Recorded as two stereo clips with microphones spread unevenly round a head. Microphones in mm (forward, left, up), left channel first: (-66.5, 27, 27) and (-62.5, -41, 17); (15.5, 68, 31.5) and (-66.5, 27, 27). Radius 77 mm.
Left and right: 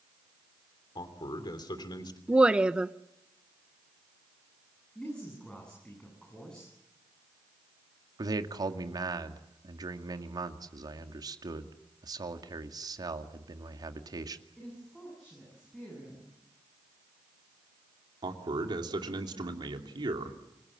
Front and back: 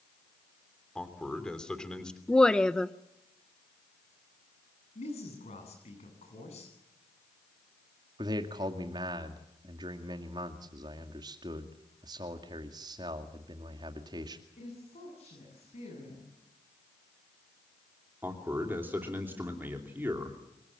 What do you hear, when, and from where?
0.9 s a man speaking: 110° left, 3 m
2.3 s a woman speaking: 50° right, 0.8 m
5.0 s a man speaking: 10° left, 9.5 m
8.2 s a man speaking: 100° right, 2 m
14.6 s a woman speaking: 5° left, 9.5 m
18.2 s a man speaking: 80° right, 3 m